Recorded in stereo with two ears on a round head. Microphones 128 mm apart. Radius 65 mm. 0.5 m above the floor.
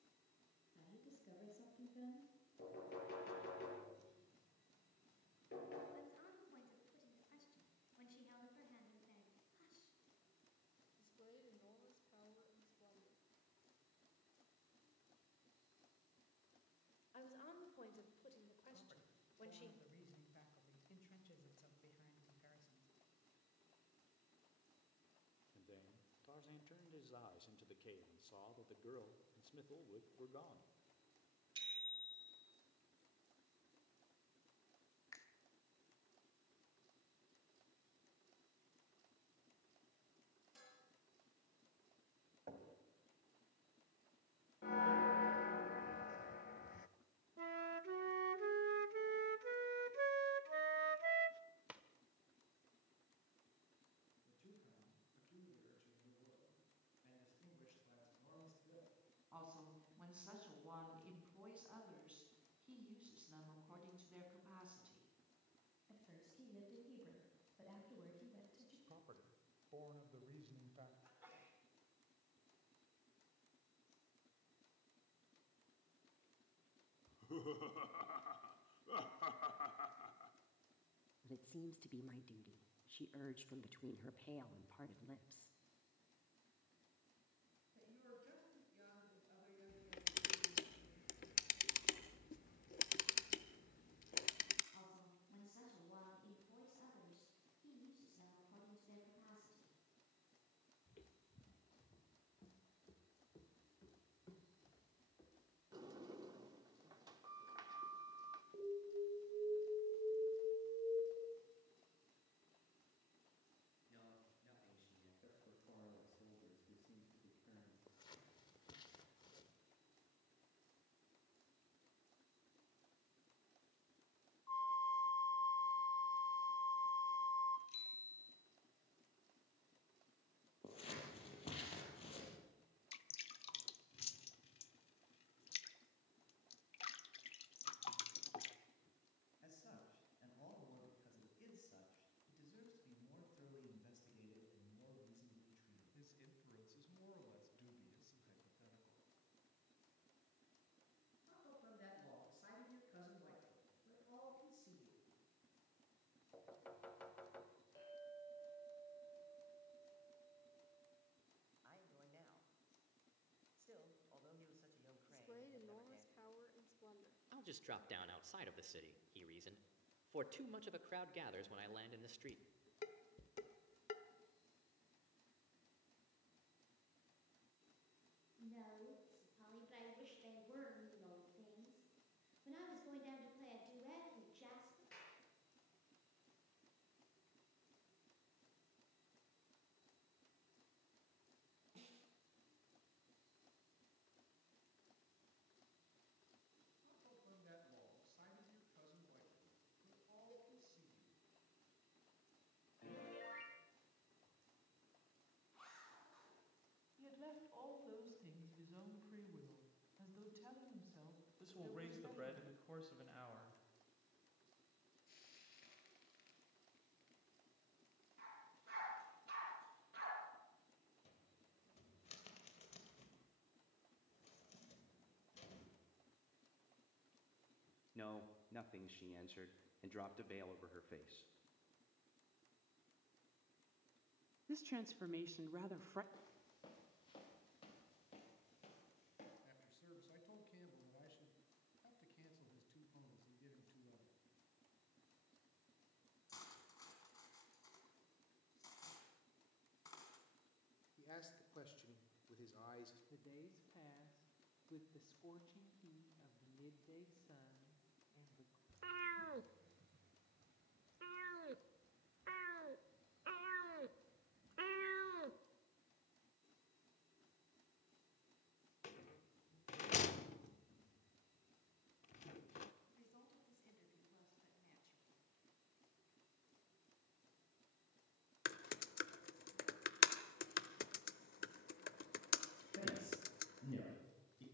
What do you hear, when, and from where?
0.8 s a woman speaking: 45° left (ahead or behind), 5.5 m
2.6 s knocking: 75° left (ahead or behind), 9 m
5.9 s a woman speaking: 70° left (ahead or behind), 5 m
11.0 s a woman speaking: 35° left (ahead or behind), 2.5 m
17.1 s a woman speaking: 45° left (ahead or behind), 2.5 m
18.7 s a man speaking: 65° left (ahead or behind), 3 m
25.5 s a man speaking: 35° left (ahead or behind), 1.6 m
31.6 s a bicycle bell: 35° right (ahead or behind), 3.5 m
35.1 s a finger snap: 20° left (ahead or behind), 1.1 m
40.5 s dishes clattering: centre (ahead or behind), 8 m
42.5 s knocking: 50° right (ahead or behind), 2.5 m
44.6 s a bell: 55° left (ahead or behind), 0.5 m
47.4 s a flute: 75° right (ahead or behind), 0.5 m
51.7 s a pop: 10° right (ahead or behind), 1.0 m
54.2 s a man speaking: 50° left (ahead or behind), 6.5 m
59.3 s a woman speaking: 10° right (ahead or behind), 5.5 m
65.9 s a woman speaking: centre (ahead or behind), 4 m
68.9 s a man speaking: 40° right (ahead or behind), 2.5 m
71.0 s a sneeze: 15° right (ahead or behind), 5.5 m
77.1 s laughter: 40° left (ahead or behind), 1.1 m
81.2 s a woman speaking: 10° left (ahead or behind), 0.8 m
87.8 s a woman speaking: 65° right (ahead or behind), 10 m
89.7 s a camera shutter: 60° left (ahead or behind), 0.7 m
94.7 s a woman speaking: 70° left (ahead or behind), 4 m
100.9 s footsteps: 50° left (ahead or behind), 0.7 m; by 105.6 s 20° left (ahead or behind), 3.5 m
105.7 s a sliding door: 25° right (ahead or behind), 1.0 m
108.5 s an alarm: 55° right (ahead or behind), 3 m
113.9 s a man speaking: 70° left (ahead or behind), 7.5 m
115.2 s a man speaking: 45° left (ahead or behind), 8.5 m
117.9 s scissors: 30° left (ahead or behind), 1.3 m
124.5 s a flute: 20° left (ahead or behind), 1.2 m
127.7 s a bicycle bell: 55° left (ahead or behind), 4.5 m
130.6 s scissors: 45° left (ahead or behind), 5 m
132.9 s dripping: 45° left (ahead or behind), 0.7 m
139.4 s a man speaking: 55° left (ahead or behind), 4 m
145.9 s a man speaking: 75° left (ahead or behind), 3 m
151.3 s a man speaking: 55° left (ahead or behind), 6 m
156.3 s knocking: 10° left (ahead or behind), 1.6 m
157.8 s a clink: 20° left (ahead or behind), 7 m
161.6 s a man speaking: 15° right (ahead or behind), 3 m
165.1 s a woman speaking: 20° left (ahead or behind), 1.4 m
167.3 s a man speaking: 55° right (ahead or behind), 1.1 m
172.3 s dishes clattering: 55° left (ahead or behind), 1.1 m
178.4 s a woman speaking: 5° right (ahead or behind), 9 m
184.9 s a clap: 5° left (ahead or behind), 10 m
191.8 s a snare drum: 50° right (ahead or behind), 3 m
196.8 s a man speaking: 65° right (ahead or behind), 4.5 m
200.3 s a cowbell: 25° left (ahead or behind), 8.5 m
202.8 s a piano: 55° left (ahead or behind), 2.5 m
204.3 s a zipper: 5° left (ahead or behind), 5 m
207.0 s a woman speaking: 15° right (ahead or behind), 4.5 m
211.4 s a man speaking: 5° right (ahead or behind), 2 m
215.1 s frying: 75° left (ahead or behind), 4 m
218.2 s a dog barking: 70° right (ahead or behind), 7 m
221.1 s a cupboard door: 45° left (ahead or behind), 2.5 m
227.9 s a man speaking: 10° left (ahead or behind), 1.1 m
234.5 s a woman speaking: 20° right (ahead or behind), 0.8 m
236.1 s footsteps: 25° left (ahead or behind), 4 m; by 239.3 s 50° left (ahead or behind), 4.5 m
239.4 s a man speaking: 75° left (ahead or behind), 3 m
246.3 s cutlery clinking: 25° left (ahead or behind), 3.5 m
251.0 s a man speaking: 35° left (ahead or behind), 1.5 m
253.1 s a woman speaking: 30° left (ahead or behind), 1.4 m
258.7 s a cat meowing: 75° right (ahead or behind), 0.5 m
268.8 s a rattle: 50° left (ahead or behind), 0.7 m
272.9 s a woman speaking: 75° left (ahead or behind), 5 m
278.4 s typing on a keyboard: 75° left (ahead or behind), 0.8 m
282.8 s a man speaking: 35° left (ahead or behind), 8 m